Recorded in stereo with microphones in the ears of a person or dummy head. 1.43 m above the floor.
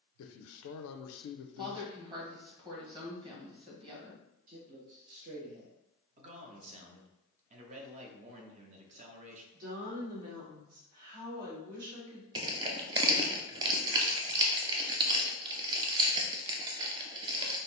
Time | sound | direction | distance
0.2 | a man speaking | 70° left (ahead or behind) | 0.6 m
1.6 | a woman speaking | 20° right (ahead or behind) | 1.5 m
4.5 | a man speaking | 40° right (ahead or behind) | 0.8 m
6.2 | a man speaking | 30° right (ahead or behind) | 0.8 m
9.5 | a woman speaking | 45° right (ahead or behind) | 1.9 m
12.3 | crushing | 20° right (ahead or behind) | 0.5 m